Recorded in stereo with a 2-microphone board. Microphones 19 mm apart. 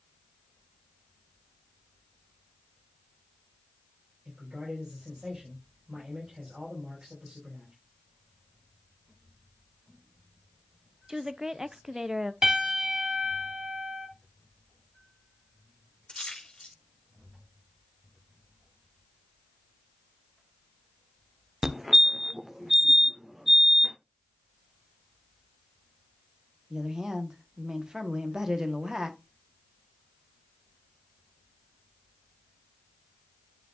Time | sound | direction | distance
4.2 | a man speaking | 55° right (ahead or behind) | 5.5 m
11.1 | a woman speaking | 30° right (ahead or behind) | 0.6 m
12.4 | a piano | 55° right (ahead or behind) | 2.5 m
16.1 | a splash | 65° left (ahead or behind) | 1.8 m
21.6 | a fire alarm | 15° right (ahead or behind) | 0.6 m
26.7 | a woman speaking | 45° right (ahead or behind) | 1.2 m